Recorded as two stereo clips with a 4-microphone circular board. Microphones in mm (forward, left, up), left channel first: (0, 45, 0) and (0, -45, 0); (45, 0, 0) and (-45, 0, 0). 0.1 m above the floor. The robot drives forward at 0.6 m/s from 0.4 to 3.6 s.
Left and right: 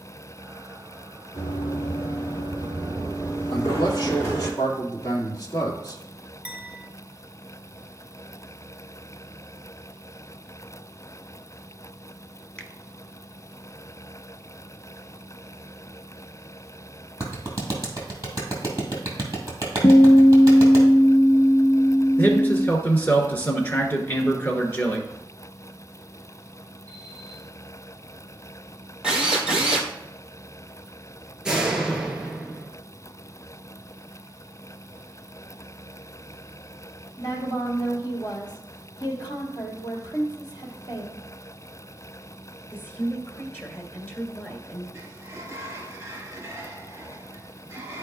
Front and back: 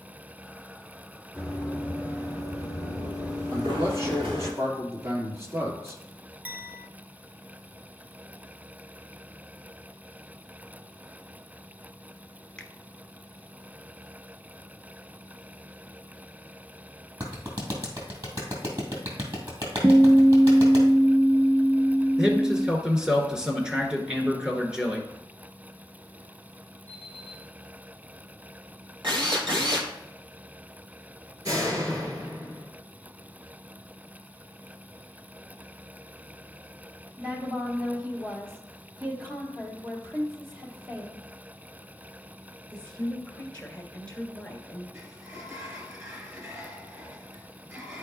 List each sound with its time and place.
1.4 s running footsteps: 90° left, 2.5 m; by 4.5 s 160° left, 4 m
3.5 s a man speaking: 125° left, 2.5 m
6.5 s a clink: 140° right, 0.7 m
12.6 s a finger snap: 60° left, 0.9 m
17.2 s a clap: 140° right, 2.5 m
19.8 s a guitar: 125° left, 0.8 m
22.2 s a man speaking: 115° left, 1.4 m
26.9 s an alarm clock: 135° right, 3.5 m
29.0 s a drill: 170° right, 2 m
31.4 s a door slam: 165° right, 1.4 m
37.2 s a woman speaking: 120° left, 2.5 m
42.7 s a woman speaking: 60° left, 1.6 m
44.9 s a sliding door: 135° right, 1.9 m